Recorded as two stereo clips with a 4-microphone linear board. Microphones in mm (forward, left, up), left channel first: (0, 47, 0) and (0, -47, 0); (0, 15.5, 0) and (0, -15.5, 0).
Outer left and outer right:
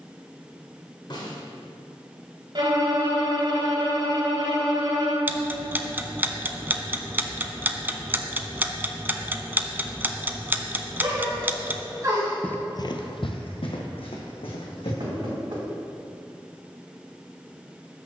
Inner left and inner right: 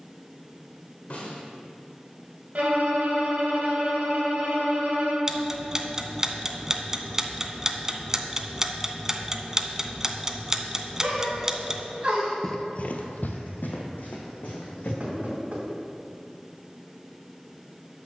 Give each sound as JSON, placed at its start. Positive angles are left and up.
{"t": 1.1, "sound": "a snare drum", "side_deg": 55, "distance_m": 1.5}
{"t": 2.5, "sound": "a violin", "side_deg": -55, "distance_m": 2.5}
{"t": 5.3, "sound": "ticking", "side_deg": -20, "distance_m": 0.6}
{"t": 11.0, "sound": "a gasp", "side_deg": -40, "distance_m": 2.5}
{"t": 12.4, "sound": "running footsteps", "side_deg": 10, "distance_m": 0.5}
{"t": 15.0, "sound": "knocking", "side_deg": -60, "distance_m": 2.5}